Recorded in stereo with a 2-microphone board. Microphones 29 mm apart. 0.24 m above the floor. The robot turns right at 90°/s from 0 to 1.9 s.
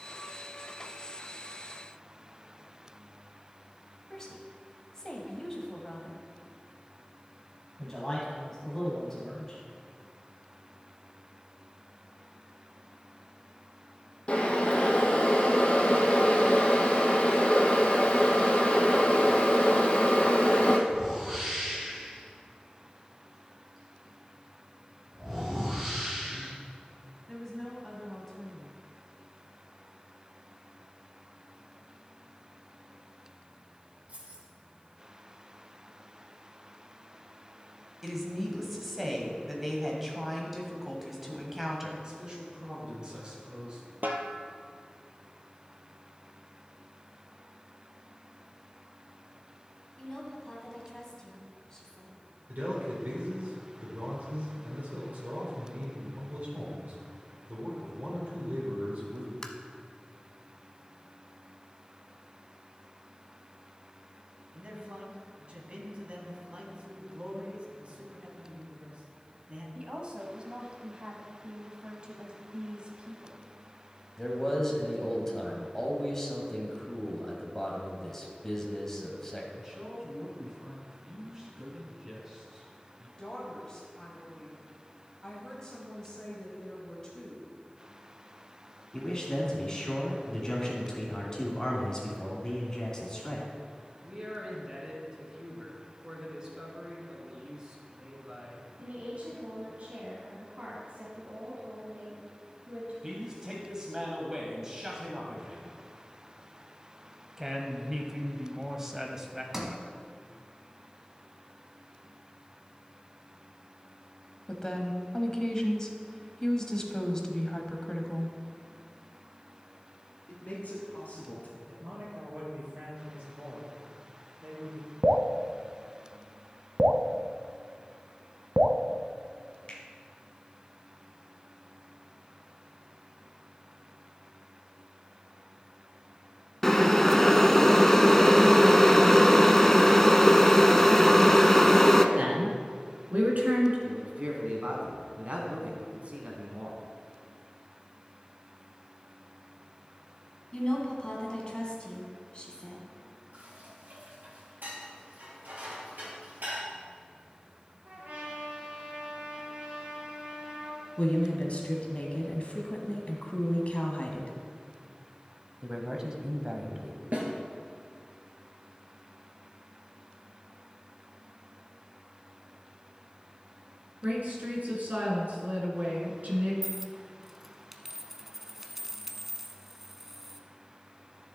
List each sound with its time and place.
4.1 s a woman speaking: 20° left (ahead or behind), 1.0 m
7.8 s a man speaking: 15° left (ahead or behind), 1.3 m
14.3 s boiling: 40° left (ahead or behind), 1.4 m
20.9 s a whoosh: 5° right (ahead or behind), 3 m
27.3 s a woman speaking: 10° left (ahead or behind), 1.2 m
34.1 s keys jangling: 55° right (ahead or behind), 4 m
38.0 s a woman speaking: 5° right (ahead or behind), 1.5 m
42.0 s a man speaking: 30° right (ahead or behind), 3 m
44.0 s a snare drum: 90° right, 1.1 m
50.0 s a woman speaking: 20° left (ahead or behind), 2 m
52.5 s a man speaking: 65° right (ahead or behind), 4 m
59.4 s tapping: 25° left (ahead or behind), 0.8 m
64.5 s a man speaking: 40° right (ahead or behind), 2 m
69.8 s a woman speaking: 35° right (ahead or behind), 1.1 m
74.2 s a man speaking: 15° left (ahead or behind), 1.6 m
79.5 s a man speaking: 15° right (ahead or behind), 3 m
83.2 s a woman speaking: 25° left (ahead or behind), 1.7 m
88.9 s a man speaking: 25° left (ahead or behind), 2.5 m
94.0 s a man speaking: 25° right (ahead or behind), 2.5 m
98.8 s a woman speaking: 50° right (ahead or behind), 1.9 m
103.0 s a man speaking: 20° right (ahead or behind), 1.4 m
107.4 s a woman speaking: 15° right (ahead or behind), 1.0 m
109.5 s a sliding door: 10° right (ahead or behind), 1.3 m
114.5 s a woman speaking: 25° left (ahead or behind), 1.1 m
120.3 s a man speaking: 60° left (ahead or behind), 3 m
121.7 s a man speaking: 60° right (ahead or behind), 4 m
125.0 s dripping: 45° right (ahead or behind), 0.6 m
129.7 s a finger snap: 40° left (ahead or behind), 2 m
136.6 s boiling: 15° left (ahead or behind), 0.6 m
142.2 s a man speaking: 65° right (ahead or behind), 2.5 m
143.8 s a man speaking: 50° right (ahead or behind), 1.7 m
150.5 s a woman speaking: 35° left (ahead or behind), 2 m
153.3 s dishes clattering: 75° right (ahead or behind), 3.5 m
157.8 s a trumpet: 65° right (ahead or behind), 3 m
161.0 s a woman speaking: 45° left (ahead or behind), 1.3 m
165.6 s a man speaking: 25° right (ahead or behind), 1.0 m
167.1 s a snare drum: 60° right (ahead or behind), 2.5 m
174.0 s a woman speaking: 60° right (ahead or behind), 2.5 m
176.6 s a dropped coin: 5° right (ahead or behind), 0.7 m